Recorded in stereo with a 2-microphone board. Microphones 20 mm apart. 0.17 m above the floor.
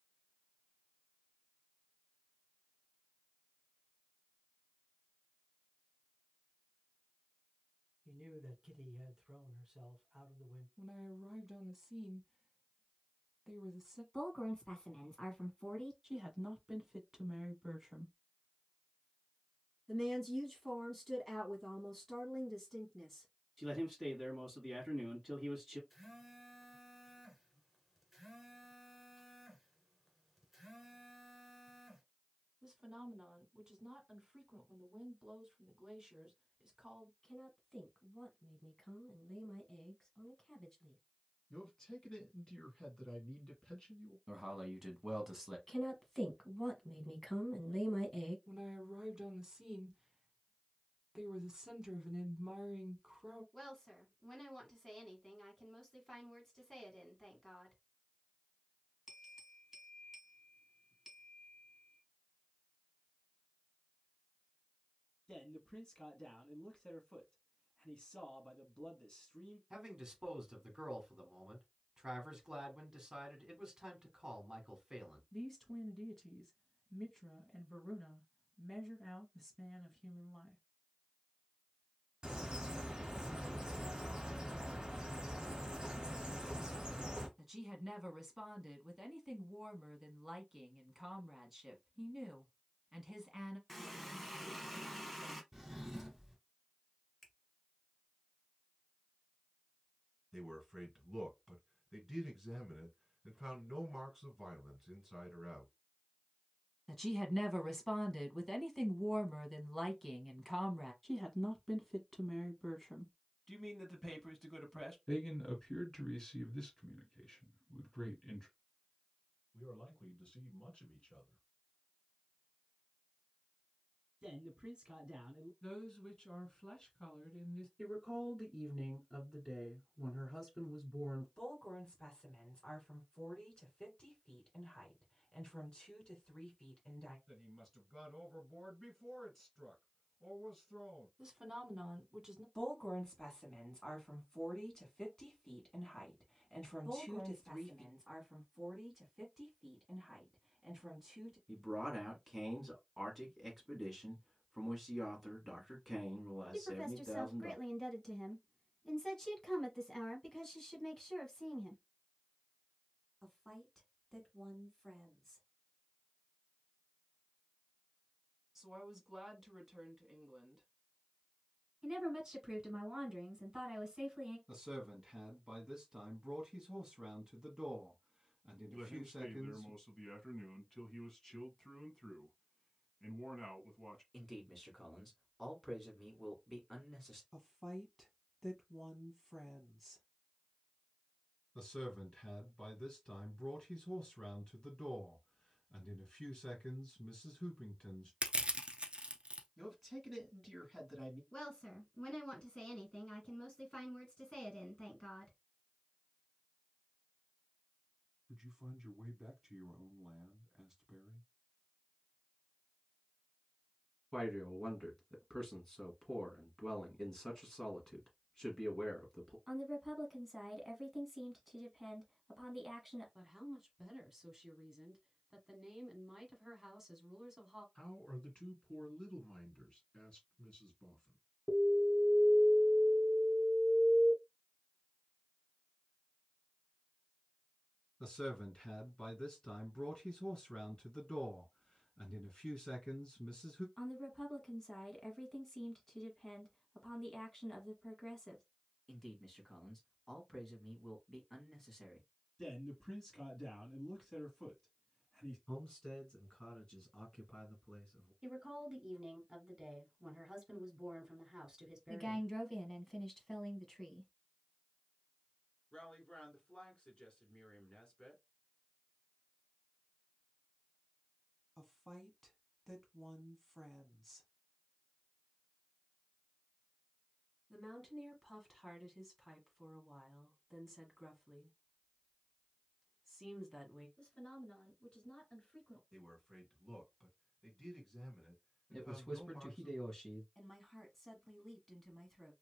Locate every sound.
8.1 s a man speaking: 30° right (ahead or behind), 1.4 m
10.8 s a woman speaking: 10° right (ahead or behind), 1.1 m
14.1 s a woman speaking: 35° left (ahead or behind), 1.8 m
16.0 s a woman speaking: 25° right (ahead or behind), 1.2 m
19.9 s a woman speaking: centre (ahead or behind), 1.4 m
23.6 s a man speaking: centre (ahead or behind), 1.7 m
25.9 s a phone buzzing: centre (ahead or behind), 1.7 m
32.6 s a woman speaking: 30° right (ahead or behind), 1.5 m
37.2 s a woman speaking: 20° left (ahead or behind), 1.0 m
41.5 s a man speaking: 35° left (ahead or behind), 1.7 m
44.3 s a man speaking: 15° right (ahead or behind), 1.1 m
45.7 s a woman speaking: 15° left (ahead or behind), 1.1 m
48.5 s a woman speaking: 30° right (ahead or behind), 1.2 m
53.5 s a woman speaking: 15° left (ahead or behind), 1.7 m
59.1 s a bell: 15° right (ahead or behind), 1.6 m
65.3 s a man speaking: 40° left (ahead or behind), 1.4 m
69.7 s a man speaking: 25° right (ahead or behind), 1.5 m
75.3 s a woman speaking: 15° left (ahead or behind), 1.2 m
82.2 s a bird: 40° right (ahead or behind), 1.6 m
87.4 s a woman speaking: 10° right (ahead or behind), 1.2 m
93.7 s a running tap: centre (ahead or behind), 0.7 m
95.5 s a drawer: 10° right (ahead or behind), 1.6 m
97.2 s a finger snap: 15° left (ahead or behind), 1.7 m
100.3 s a man speaking: 5° right (ahead or behind), 2 m
106.9 s a woman speaking: 10° left (ahead or behind), 1.0 m
111.0 s a woman speaking: 5° left (ahead or behind), 1.2 m
113.5 s a man speaking: 10° left (ahead or behind), 1.2 m
115.1 s a man speaking: 25° left (ahead or behind), 1.8 m
119.5 s a man speaking: 50° left (ahead or behind), 1.6 m
124.2 s a man speaking: 40° right (ahead or behind), 1.6 m
125.6 s a woman speaking: 35° left (ahead or behind), 1.6 m
127.8 s a woman speaking: 20° left (ahead or behind), 1.6 m
131.4 s a woman speaking: 45° left (ahead or behind), 1.9 m
137.3 s a woman speaking: 15° left (ahead or behind), 2 m
141.2 s a woman speaking: 35° right (ahead or behind), 1.2 m
142.6 s a woman speaking: 30° left (ahead or behind), 1.8 m
146.8 s a woman speaking: 10° right (ahead or behind), 1.5 m
151.5 s a man speaking: 10° left (ahead or behind), 1.6 m
156.5 s a woman speaking: 20° left (ahead or behind), 1.1 m
163.2 s a woman speaking: centre (ahead or behind), 1.6 m
168.6 s a woman speaking: 15° right (ahead or behind), 1.1 m
171.8 s a woman speaking: 35° right (ahead or behind), 2 m
174.5 s a man speaking: 20° right (ahead or behind), 1.1 m
178.7 s a man speaking: 20° left (ahead or behind), 1.2 m
184.1 s a man speaking: 15° left (ahead or behind), 1.7 m
187.3 s a woman speaking: centre (ahead or behind), 1.1 m
191.6 s a man speaking: 45° left (ahead or behind), 2 m
198.2 s crushing: 65° right (ahead or behind), 0.6 m
199.6 s a man speaking: centre (ahead or behind), 2.0 m
201.3 s a woman speaking: 50° left (ahead or behind), 2.5 m
208.3 s a man speaking: 15° right (ahead or behind), 1.2 m
214.1 s a man speaking: 25° left (ahead or behind), 1.3 m
219.5 s a woman speaking: centre (ahead or behind), 1.3 m
223.2 s a woman speaking: 20° right (ahead or behind), 1.1 m
227.8 s a man speaking: 45° left (ahead or behind), 2 m
231.5 s an alarm: 20° right (ahead or behind), 1.2 m
238.0 s a man speaking: 40° left (ahead or behind), 2.5 m
243.8 s a woman speaking: 20° left (ahead or behind), 1.2 m
248.9 s a man speaking: 10° left (ahead or behind), 1.4 m
252.4 s a man speaking: 25° left (ahead or behind), 2.0 m
255.5 s a man speaking: 45° left (ahead or behind), 2.5 m
258.2 s a woman speaking: 30° right (ahead or behind), 1.4 m
261.9 s a woman speaking: 15° left (ahead or behind), 1.0 m
265.7 s a woman speaking: 45° left (ahead or behind), 1.6 m
271.6 s a woman speaking: 5° left (ahead or behind), 1.2 m
277.5 s a woman speaking: 5° left (ahead or behind), 1.5 m
284.0 s a woman speaking: 40° left (ahead or behind), 1.9 m
285.9 s a man speaking: 25° left (ahead or behind), 1.8 m
288.7 s a man speaking: 20° left (ahead or behind), 1.2 m
290.4 s a woman speaking: 10° left (ahead or behind), 1.4 m